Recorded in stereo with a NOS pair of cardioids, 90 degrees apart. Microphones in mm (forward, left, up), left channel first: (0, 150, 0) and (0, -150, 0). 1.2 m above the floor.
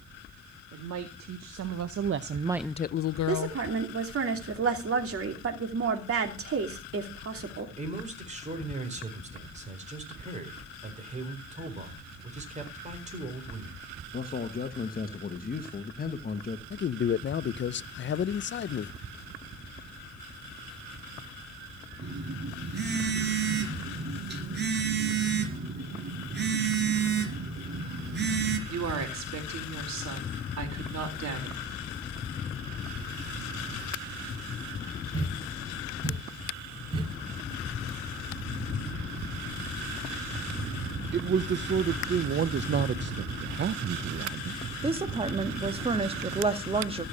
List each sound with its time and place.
0.7 s a woman speaking: 65° right, 2.5 m; by 3.6 s 75° left, 1.1 m
3.3 s a woman speaking: 50° right, 3 m
7.8 s a man speaking: 25° right, 4.5 m
14.1 s a man speaking: 30° left, 1.2 m
16.7 s a man speaking: 40° left, 0.6 m
22.0 s a phone buzzing: 35° right, 4 m
28.7 s a woman speaking: 60° right, 4.5 m
35.1 s a thud: 15° right, 8.5 m
41.1 s a man speaking: 40° right, 0.7 m
44.8 s a woman speaking: 20° right, 1.8 m